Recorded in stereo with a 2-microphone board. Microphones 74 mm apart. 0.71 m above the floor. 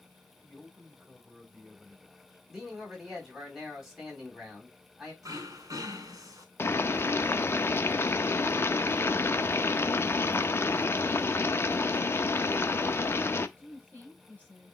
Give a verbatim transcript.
The open cover of the oven back. Leaning over the edge of our narrow standing ground, I...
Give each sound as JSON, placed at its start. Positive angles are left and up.
{"t": 0.4, "sound": "a man speaking", "side_deg": 0, "distance_m": 4.5}
{"t": 2.5, "sound": "a man speaking", "side_deg": 0, "distance_m": 4.5}
{"t": 5.2, "sound": "throat clearing", "side_deg": -55, "distance_m": 2.5}
{"t": 6.6, "sound": "boiling", "side_deg": 35, "distance_m": 0.5}
{"t": 13.6, "sound": "a woman speaking", "side_deg": 20, "distance_m": 5.5}